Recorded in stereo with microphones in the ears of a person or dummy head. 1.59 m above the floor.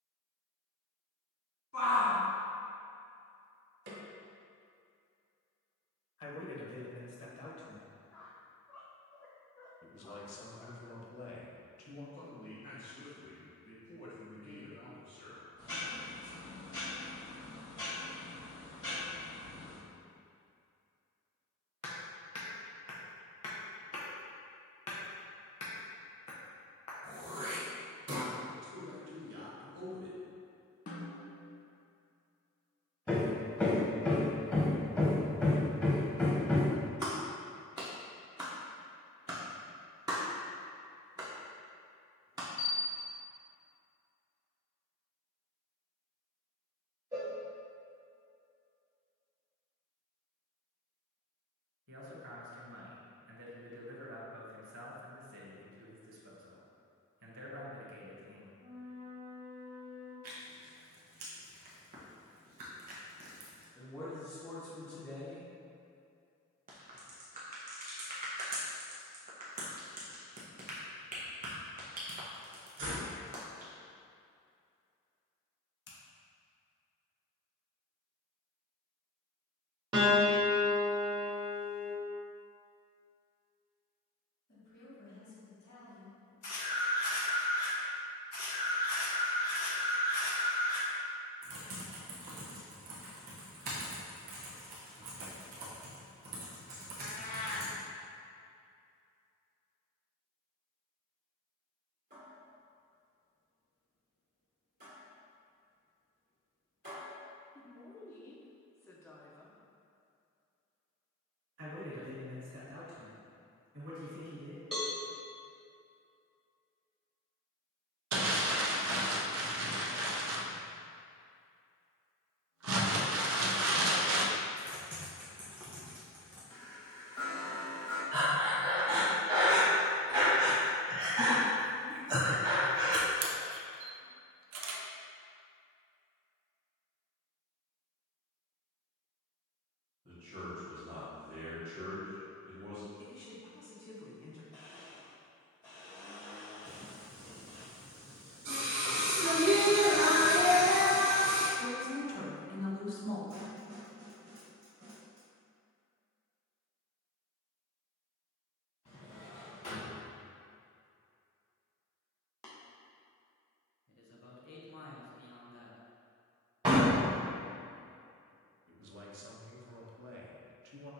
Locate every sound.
1.7 s a shout: 60° left (ahead or behind), 1.6 m
3.9 s a snare drum: 65° right (ahead or behind), 0.8 m
6.2 s a man speaking: 35° left (ahead or behind), 1.0 m
8.1 s a squeak: 15° left (ahead or behind), 0.6 m
9.8 s a man speaking: 45° left (ahead or behind), 1.0 m
12.1 s a man speaking: 35° left (ahead or behind), 1.4 m
15.6 s ticking: 25° left (ahead or behind), 1.8 m
21.8 s hammering: 35° left (ahead or behind), 0.7 m
27.0 s throat clearing: 40° right (ahead or behind), 1.8 m
28.6 s a man speaking: 65° right (ahead or behind), 1.1 m
30.9 s a snare drum: 40° left (ahead or behind), 0.6 m
33.1 s hammering: 10° left (ahead or behind), 0.9 m
37.0 s a clap: 20° right (ahead or behind), 0.7 m
42.6 s a bell: 15° left (ahead or behind), 0.5 m
47.1 s a cowbell: 15° right (ahead or behind), 0.6 m
51.9 s a man speaking: 65° right (ahead or behind), 0.7 m
58.6 s a flute: 30° right (ahead or behind), 1.2 m
60.2 s tearing paper: 45° right (ahead or behind), 0.8 m
63.8 s a man speaking: 10° left (ahead or behind), 1.0 m
66.7 s a crack: 35° right (ahead or behind), 0.6 m
72.8 s a door slam: 55° right (ahead or behind), 1.4 m
75.9 s a finger snap: 80° left, 1.1 m
79.9 s a piano: 25° right (ahead or behind), 0.5 m
84.5 s a woman speaking: 50° left (ahead or behind), 1.8 m
86.4 s a camera shutter: 45° left (ahead or behind), 2.0 m
91.4 s typing on a keyboard: 45° right (ahead or behind), 0.8 m
97.0 s a cat meowing: 50° left (ahead or behind), 1.9 m
102.1 s a cupboard door: 50° right (ahead or behind), 1.8 m
107.5 s a woman speaking: 15° left (ahead or behind), 0.6 m
111.6 s a man speaking: 70° right (ahead or behind), 1.7 m
114.7 s a cowbell: centre (ahead or behind), 1.0 m
118.1 s crumpling: 85° right, 0.6 m
124.6 s typing on a keyboard: 10° right (ahead or behind), 0.6 m
126.5 s a chime: 30° left (ahead or behind), 1.0 m
128.1 s breathing: 25° right (ahead or behind), 0.9 m
133.2 s a camera shutter: 65° right (ahead or behind), 0.6 m
140.1 s a man speaking: 35° right (ahead or behind), 1.4 m
143.0 s a woman speaking: 15° left (ahead or behind), 0.9 m
144.5 s a blender: 25° left (ahead or behind), 1.2 m
146.7 s singing: 65° right (ahead or behind), 1.6 m
151.6 s a woman speaking: 50° left (ahead or behind), 1.0 m
153.3 s a snare drum: 85° right, 1.6 m
158.8 s a drawer: 35° left (ahead or behind), 1.9 m
162.4 s tapping: 15° left (ahead or behind), 0.7 m
163.9 s a man speaking: 50° left (ahead or behind), 0.6 m
166.6 s a door slam: 20° right (ahead or behind), 0.8 m
168.7 s a man speaking: 70° right (ahead or behind), 0.7 m